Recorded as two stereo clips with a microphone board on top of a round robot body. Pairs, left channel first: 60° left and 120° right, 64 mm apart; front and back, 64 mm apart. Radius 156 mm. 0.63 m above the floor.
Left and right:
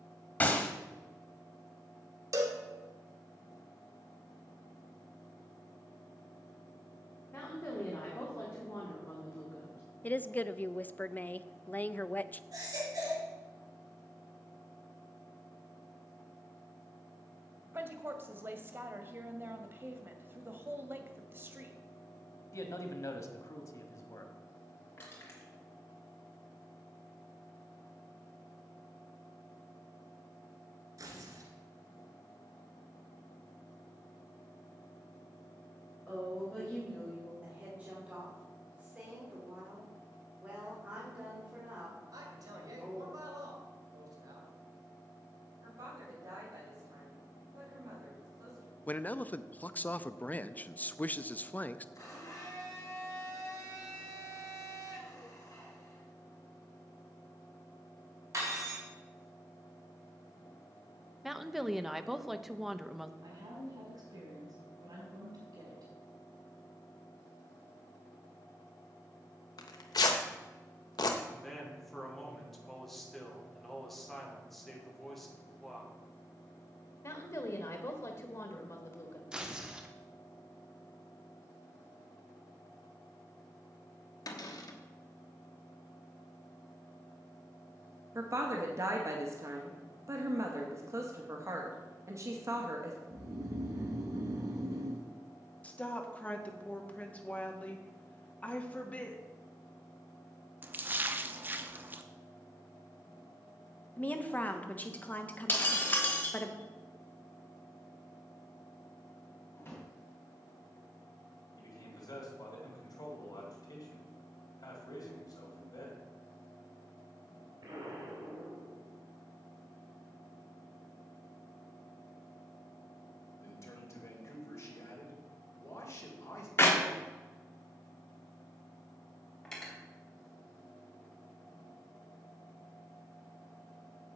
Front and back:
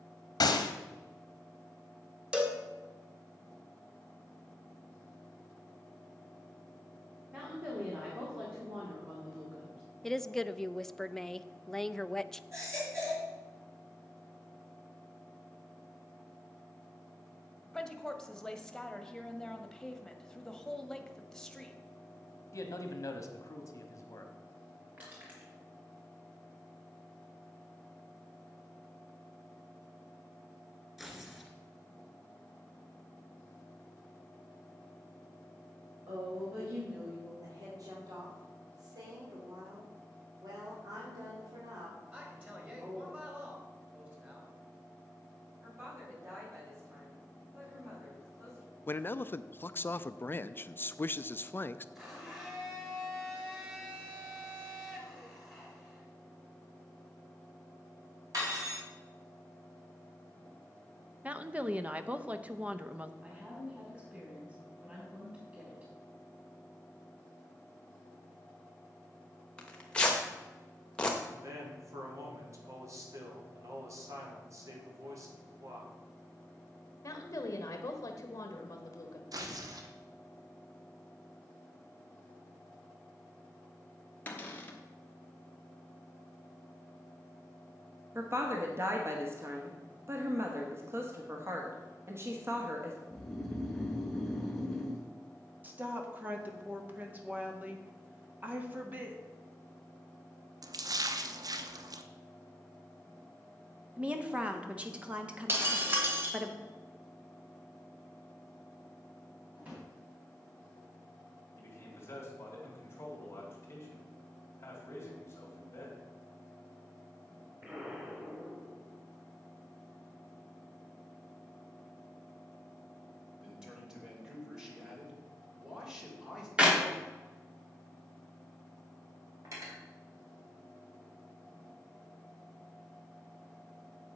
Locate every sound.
0.4 s a gunshot: 5° right, 0.9 m
2.3 s a cowbell: 110° right, 1.6 m
7.3 s a woman speaking: 115° left, 2 m
10.0 s a woman speaking: 75° left, 0.5 m
12.5 s a baby crying: 140° right, 4.5 m
17.7 s a woman speaking: 80° right, 1.4 m
22.5 s a man speaking: 35° left, 1.6 m
25.0 s crushing: 115° left, 3 m
31.0 s tearing paper: 95° right, 2.5 m
36.1 s a woman speaking: 145° left, 3.5 m
37.4 s a woman speaking: 175° left, 2.5 m
42.1 s a man speaking: 120° right, 4 m
45.6 s a woman speaking: 145° right, 4 m
48.9 s a man speaking: 20° left, 0.6 m
52.0 s a blender: 95° left, 3 m
58.3 s cutlery clinking: 155° right, 4 m
61.2 s a woman speaking: 160° left, 0.8 m
63.2 s a woman speaking: 115° right, 4 m
69.6 s tearing paper: 75° left, 0.8 m
71.3 s a man speaking: 145° left, 3 m
77.0 s a woman speaking: 35° left, 1.4 m
79.3 s tearing paper: 165° left, 1.3 m
84.3 s a cupboard door: 60° left, 1.4 m
88.2 s a woman speaking: 145° right, 1.6 m
93.1 s snoring: 85° right, 0.6 m
95.6 s a woman speaking: 125° left, 1.8 m
100.6 s a splash: straight behind, 0.9 m
104.0 s a woman speaking: 115° left, 1.5 m
105.5 s breaking glass: 120° left, 1.1 m
109.5 s a drawer: 115° left, 3.5 m
111.6 s a man speaking: 50° left, 2 m
117.6 s an explosion: 120° right, 3.5 m
123.4 s a man speaking: 100° left, 2.5 m
126.6 s a clap: 110° left, 2 m
129.4 s cutlery clinking: 140° left, 3 m